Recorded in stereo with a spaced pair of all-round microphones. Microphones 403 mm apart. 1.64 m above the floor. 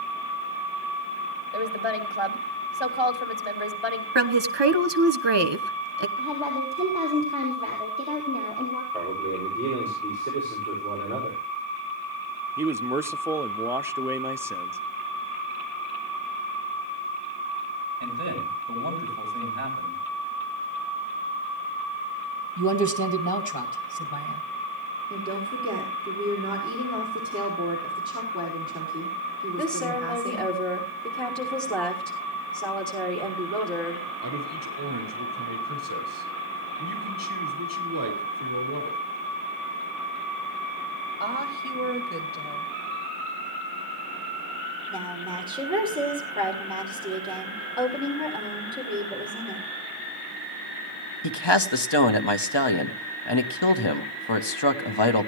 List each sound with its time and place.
1.5 s a woman speaking: 85° left, 1.7 m
4.2 s a woman speaking: 70° right (ahead or behind), 1.1 m
6.2 s a woman speaking: 15° right (ahead or behind), 4 m
8.9 s a man speaking: 5° left (ahead or behind), 6 m
12.6 s a man speaking: 5° right (ahead or behind), 0.5 m
18.0 s a man speaking: 40° left (ahead or behind), 8.5 m
22.6 s a man speaking: 45° right (ahead or behind), 2.5 m
25.1 s a woman speaking: 10° right (ahead or behind), 4.5 m
29.6 s a woman speaking: centre (ahead or behind), 5.5 m
34.2 s a man speaking: 50° right (ahead or behind), 5 m
41.2 s a woman speaking: 20° right (ahead or behind), 3 m
44.9 s a woman speaking: 10° right (ahead or behind), 5 m
51.2 s a man speaking: 70° left (ahead or behind), 1.0 m